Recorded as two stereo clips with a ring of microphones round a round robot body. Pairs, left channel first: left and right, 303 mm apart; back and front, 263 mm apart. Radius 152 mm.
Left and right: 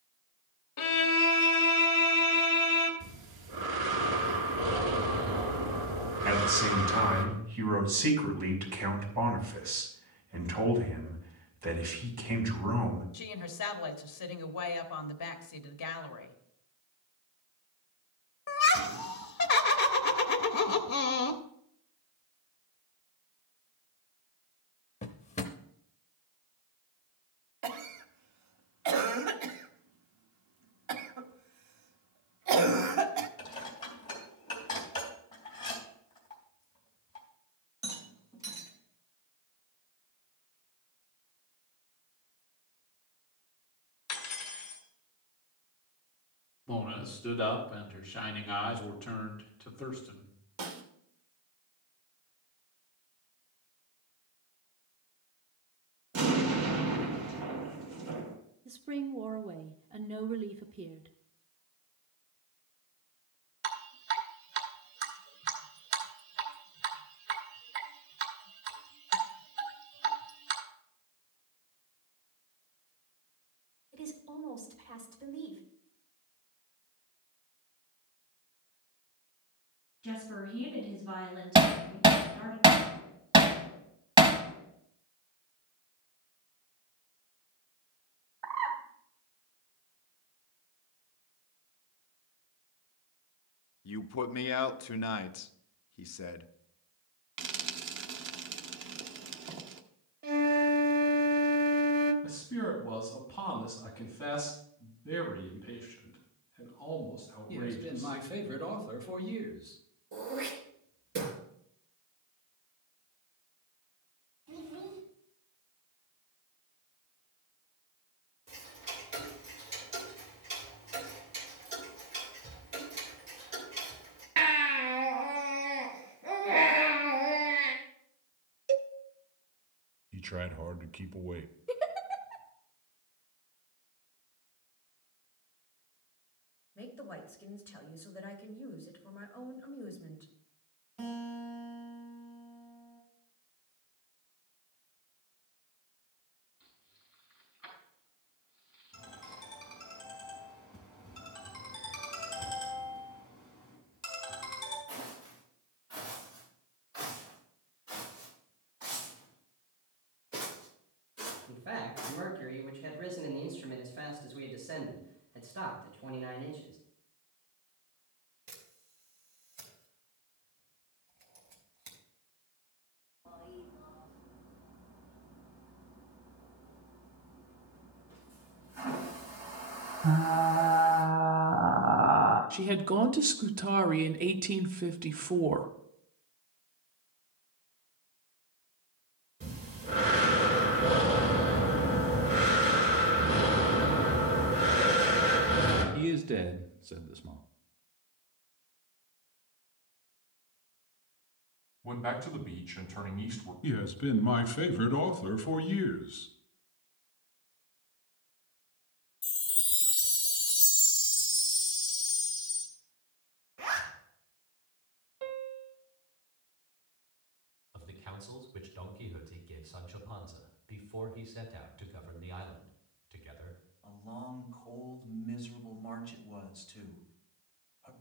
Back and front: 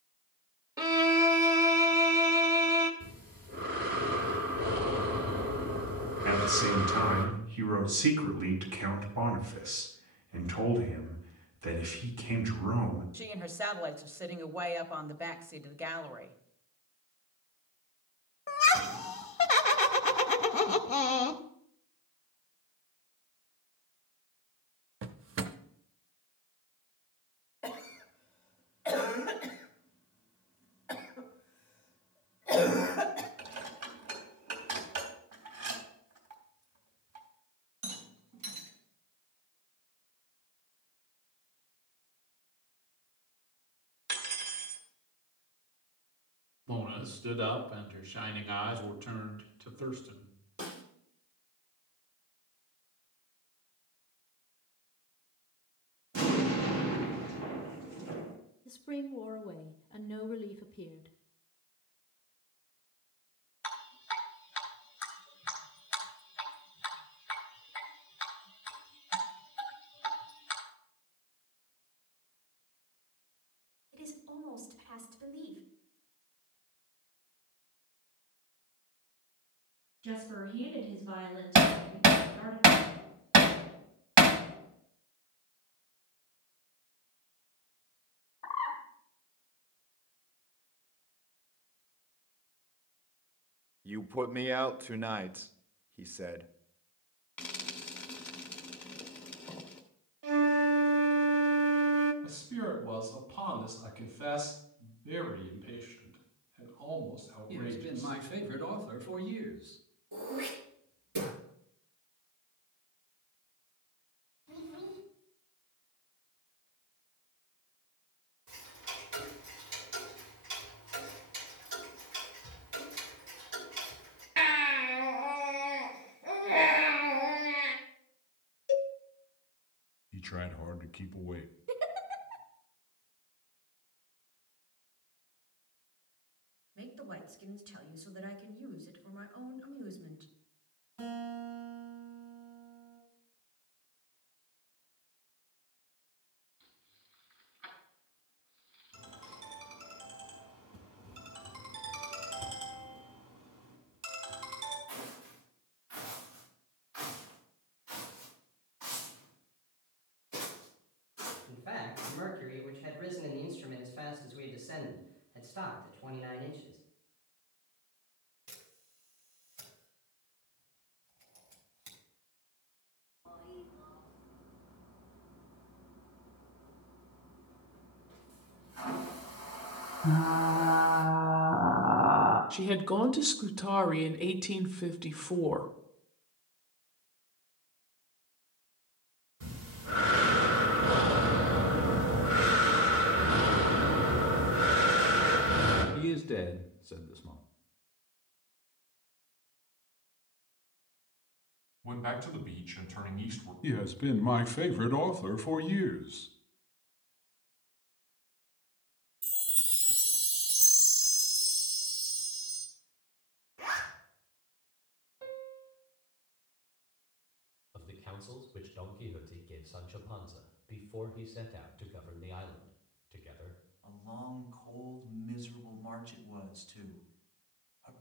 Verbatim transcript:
At the same time, he wrote secretly to Count Boniface and told him that if he came to Rome... She and her satellites are sitting away up on the back seat of the gallery. Mona stood up, and her shining eyes were turned to Thurston. The spring wore away, and no relief appeared. It is almost past belief. Jesper heeded his violence. You put me out tonight, he said. My spirit was, upon this, I confess, very impatient and almost outrageous. He has been my favorite author for years. He tried hard to keep awake. Make the Whiteskins tell you so that I can use it for my own amusement. In fact, the mercury, which had risen in the instrument as fast as we had descended, had stopped at twenty-nine inches. She had gone to Scutari in eighteen fifty-four. He is dead, said the monk. Went back to the beach and turning eastward. He has been my favorite author for years. Of the counsels which Don Quixote gave Sancho Panza before he set out to govern the island, together. A long, cold, miserable march it was, too.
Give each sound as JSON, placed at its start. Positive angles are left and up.
{"t": 0.8, "sound": "a violin", "azimuth_deg": 75, "distance_m": 1.2}
{"t": 3.0, "sound": "breathing", "azimuth_deg": -60, "distance_m": 3.0}
{"t": 6.2, "sound": "a man speaking", "azimuth_deg": -30, "distance_m": 4.0}
{"t": 13.1, "sound": "a woman speaking", "azimuth_deg": 80, "distance_m": 1.2}
{"t": 18.5, "sound": "laughter", "azimuth_deg": 120, "distance_m": 0.6}
{"t": 25.0, "sound": "a drawer", "azimuth_deg": 25, "distance_m": 0.6}
{"t": 27.6, "sound": "a cough", "azimuth_deg": -100, "distance_m": 1.1}
{"t": 33.4, "sound": "dishes clattering", "azimuth_deg": 15, "distance_m": 3.5}
{"t": 37.8, "sound": "a rattle", "azimuth_deg": -10, "distance_m": 3.5}
{"t": 44.1, "sound": "cutlery clinking", "azimuth_deg": 45, "distance_m": 1.9}
{"t": 46.7, "sound": "a man speaking", "azimuth_deg": 5, "distance_m": 2.0}
{"t": 50.6, "sound": "a snare drum", "azimuth_deg": -65, "distance_m": 3.0}
{"t": 56.1, "sound": "an explosion", "azimuth_deg": -45, "distance_m": 3.0}
{"t": 58.6, "sound": "a woman speaking", "azimuth_deg": -130, "distance_m": 0.6}
{"t": 63.6, "sound": "dripping", "azimuth_deg": -95, "distance_m": 2.5}
{"t": 73.9, "sound": "a woman speaking", "azimuth_deg": -20, "distance_m": 3.5}
{"t": 80.0, "sound": "a woman speaking", "azimuth_deg": 0, "distance_m": 6.5}
{"t": 81.5, "sound": "hammering", "azimuth_deg": -15, "distance_m": 1.0}
{"t": 88.4, "sound": "a bird", "azimuth_deg": -105, "distance_m": 2.0}
{"t": 93.8, "sound": "a man speaking", "azimuth_deg": 80, "distance_m": 0.6}
{"t": 97.4, "sound": "frying", "azimuth_deg": -100, "distance_m": 0.8}
{"t": 100.2, "sound": "a flute", "azimuth_deg": -30, "distance_m": 0.9}
{"t": 102.2, "sound": "a man speaking", "azimuth_deg": 10, "distance_m": 4.0}
{"t": 107.5, "sound": "a man speaking", "azimuth_deg": -10, "distance_m": 3.5}
{"t": 110.1, "sound": "throat clearing", "azimuth_deg": -40, "distance_m": 5.0}
{"t": 114.5, "sound": "a child speaking", "azimuth_deg": -55, "distance_m": 4.0}
{"t": 118.5, "sound": "ticking", "azimuth_deg": -20, "distance_m": 3.0}
{"t": 124.4, "sound": "a baby crying", "azimuth_deg": -50, "distance_m": 4.0}
{"t": 128.7, "sound": "a cowbell", "azimuth_deg": -130, "distance_m": 0.7}
{"t": 130.1, "sound": "a man speaking", "azimuth_deg": -150, "distance_m": 0.7}
{"t": 131.7, "sound": "a giggle", "azimuth_deg": 0, "distance_m": 1.0}
{"t": 136.8, "sound": "a woman speaking", "azimuth_deg": 10, "distance_m": 3.0}
{"t": 141.0, "sound": "a guitar", "azimuth_deg": -20, "distance_m": 6.5}
{"t": 146.6, "sound": "keys jangling", "azimuth_deg": -5, "distance_m": 5.5}
{"t": 148.9, "sound": "a ringtone", "azimuth_deg": 0, "distance_m": 5.0}
{"t": 154.9, "sound": "footsteps", "azimuth_deg": -10, "distance_m": 5.0}
{"t": 161.5, "sound": "a man speaking", "azimuth_deg": -35, "distance_m": 3.5}
{"t": 168.5, "sound": "a camera shutter", "azimuth_deg": -30, "distance_m": 3.5}
{"t": 173.2, "sound": "a toilet flushing", "azimuth_deg": -10, "distance_m": 4.5}
{"t": 180.0, "sound": "frying", "azimuth_deg": -125, "distance_m": 1.2}
{"t": 182.5, "sound": "a woman speaking", "azimuth_deg": -85, "distance_m": 0.8}
{"t": 189.4, "sound": "breathing", "azimuth_deg": -25, "distance_m": 3.5}
{"t": 195.9, "sound": "a man speaking", "azimuth_deg": -110, "distance_m": 0.6}
{"t": 201.8, "sound": "a man speaking", "azimuth_deg": 0, "distance_m": 5.5}
{"t": 203.6, "sound": "a man speaking", "azimuth_deg": 105, "distance_m": 1.0}
{"t": 209.2, "sound": "a chime", "azimuth_deg": 15, "distance_m": 2.5}
{"t": 213.6, "sound": "a zipper", "azimuth_deg": -50, "distance_m": 4.0}
{"t": 215.2, "sound": "a piano", "azimuth_deg": -80, "distance_m": 1.1}
{"t": 217.7, "sound": "a man speaking", "azimuth_deg": -75, "distance_m": 2.5}
{"t": 223.8, "sound": "a man speaking", "azimuth_deg": 5, "distance_m": 3.5}